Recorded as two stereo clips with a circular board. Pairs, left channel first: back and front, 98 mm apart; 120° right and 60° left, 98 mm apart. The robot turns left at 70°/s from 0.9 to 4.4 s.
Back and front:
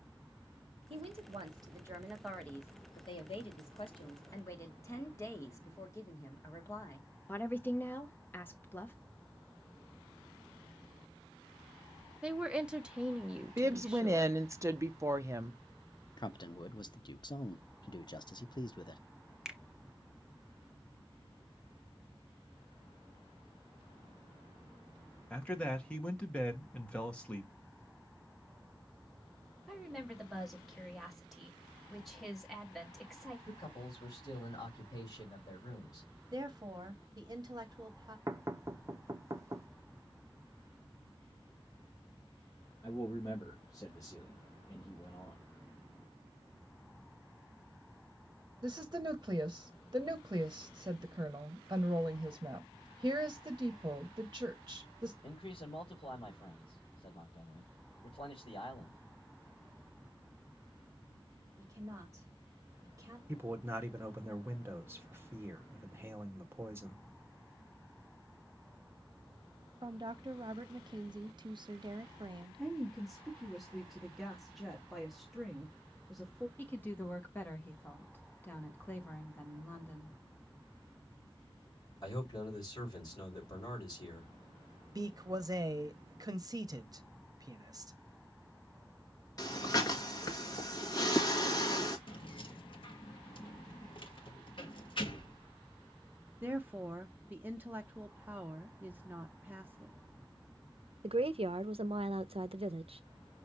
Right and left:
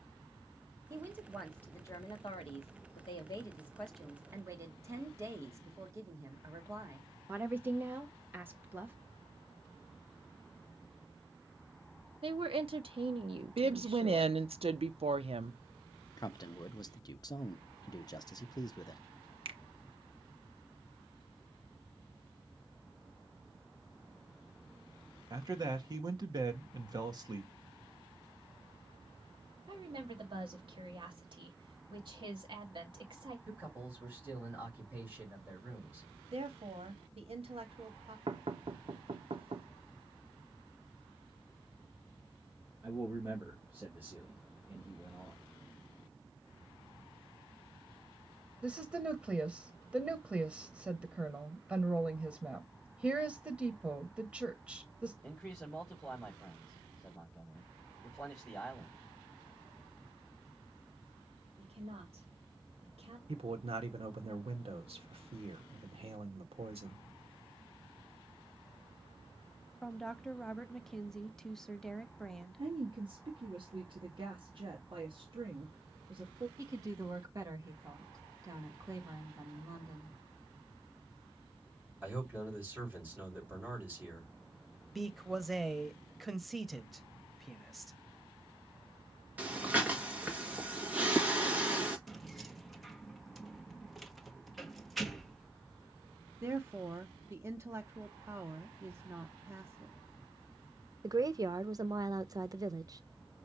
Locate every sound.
0.9 s a woman speaking: 5° left, 1.7 m; by 7.1 s 120° left, 1.7 m
7.3 s a woman speaking: 120° left, 0.8 m
12.2 s a woman speaking: 80° left, 0.9 m
13.6 s a woman speaking: 60° left, 0.6 m
16.2 s a man speaking: 155° right, 0.6 m
19.4 s a finger snap: 85° left, 0.7 m
25.3 s a man speaking: 105° left, 1.3 m
29.7 s a woman speaking: 90° left, 2 m
33.5 s a man speaking: 130° left, 4 m
36.3 s a woman speaking: 45° left, 1.3 m
38.3 s knocking: 55° left, 0.8 m
42.8 s a man speaking: 130° left, 1.9 m
48.6 s a woman speaking: 10° right, 0.9 m
55.2 s a man speaking: 155° left, 3.5 m
61.6 s a woman speaking: 55° left, 1.5 m
63.3 s a man speaking: 65° left, 1.2 m
69.8 s a woman speaking: 35° right, 0.7 m
72.6 s a woman speaking: 90° left, 1.3 m
76.6 s a woman speaking: 110° left, 1.5 m
82.0 s a man speaking: 135° left, 4.5 m
85.0 s a man speaking: 30° right, 0.8 m
89.4 s breathing: 135° left, 1.6 m
92.1 s keys jangling: 150° left, 1.0 m
96.4 s a woman speaking: 45° left, 0.6 m
101.0 s a woman speaking: 10° left, 0.6 m